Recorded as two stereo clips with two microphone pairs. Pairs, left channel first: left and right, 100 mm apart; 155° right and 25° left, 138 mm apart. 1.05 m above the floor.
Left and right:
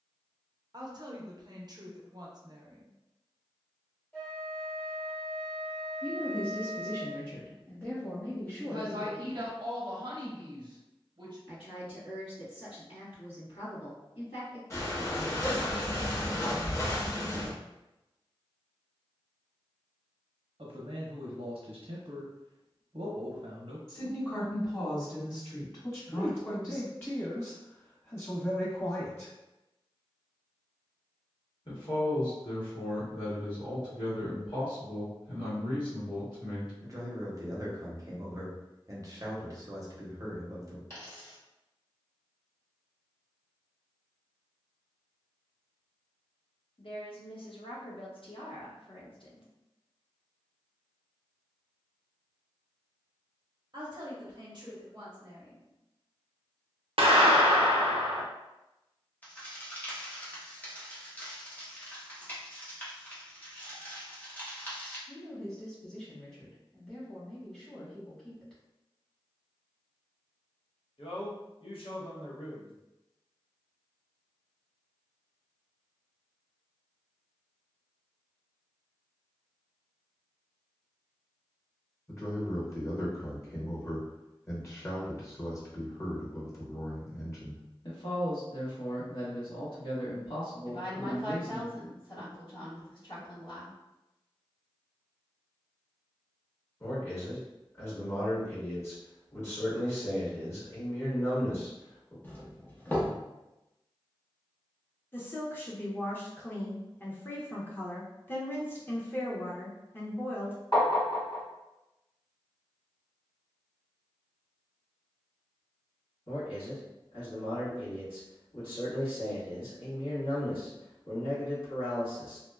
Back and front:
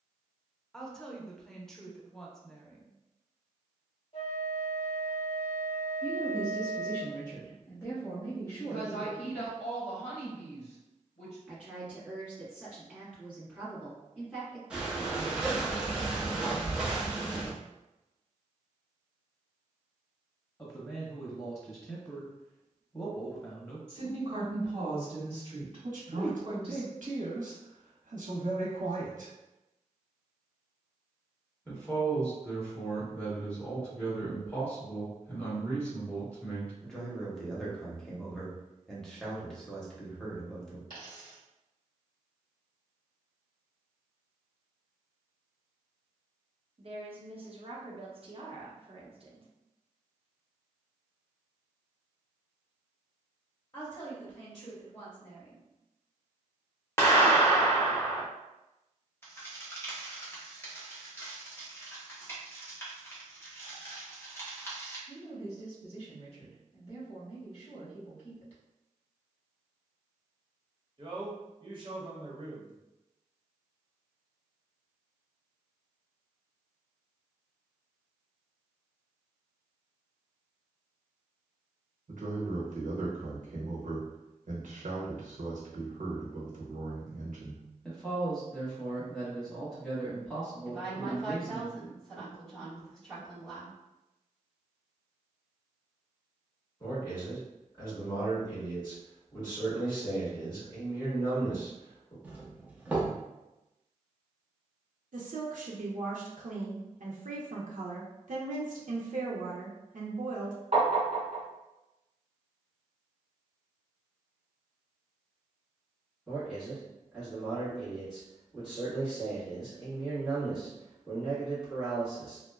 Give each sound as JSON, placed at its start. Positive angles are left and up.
{"t": 0.7, "sound": "a woman speaking", "azimuth_deg": -70, "distance_m": 0.6}
{"t": 4.1, "sound": "a flute", "azimuth_deg": 165, "distance_m": 1.3}
{"t": 6.0, "sound": "a woman speaking", "azimuth_deg": 150, "distance_m": 0.7}
{"t": 8.6, "sound": "a woman speaking", "azimuth_deg": -125, "distance_m": 0.7}
{"t": 11.5, "sound": "a woman speaking", "azimuth_deg": 110, "distance_m": 1.7}
{"t": 14.7, "sound": "breathing", "azimuth_deg": 105, "distance_m": 0.6}
{"t": 20.6, "sound": "a man speaking", "azimuth_deg": -90, "distance_m": 0.8}
{"t": 23.9, "sound": "a woman speaking", "azimuth_deg": 60, "distance_m": 1.1}
{"t": 25.8, "sound": "a man speaking", "azimuth_deg": 30, "distance_m": 1.1}
{"t": 31.6, "sound": "a man speaking", "azimuth_deg": 130, "distance_m": 1.7}
{"t": 36.8, "sound": "a man speaking", "azimuth_deg": -70, "distance_m": 0.8}
{"t": 40.9, "sound": "a dropped coin", "azimuth_deg": 150, "distance_m": 1.7}
{"t": 46.8, "sound": "a woman speaking", "azimuth_deg": 75, "distance_m": 0.7}
{"t": 53.7, "sound": "a woman speaking", "azimuth_deg": -105, "distance_m": 0.9}
{"t": 57.0, "sound": "a clap", "azimuth_deg": -85, "distance_m": 0.6}
{"t": 59.2, "sound": "a crack", "azimuth_deg": 150, "distance_m": 0.8}
{"t": 65.1, "sound": "a woman speaking", "azimuth_deg": 175, "distance_m": 1.4}
{"t": 71.0, "sound": "a man speaking", "azimuth_deg": 80, "distance_m": 0.9}
{"t": 82.1, "sound": "a man speaking", "azimuth_deg": 35, "distance_m": 0.9}
{"t": 87.8, "sound": "a man speaking", "azimuth_deg": 120, "distance_m": 1.1}
{"t": 90.7, "sound": "a woman speaking", "azimuth_deg": 115, "distance_m": 1.5}
{"t": 96.8, "sound": "a man speaking", "azimuth_deg": 150, "distance_m": 1.6}
{"t": 102.2, "sound": "a doorbell", "azimuth_deg": 85, "distance_m": 0.6}
{"t": 105.1, "sound": "a woman speaking", "azimuth_deg": 25, "distance_m": 0.5}
{"t": 110.7, "sound": "tapping", "azimuth_deg": 50, "distance_m": 1.0}
{"t": 116.3, "sound": "a man speaking", "azimuth_deg": 115, "distance_m": 1.5}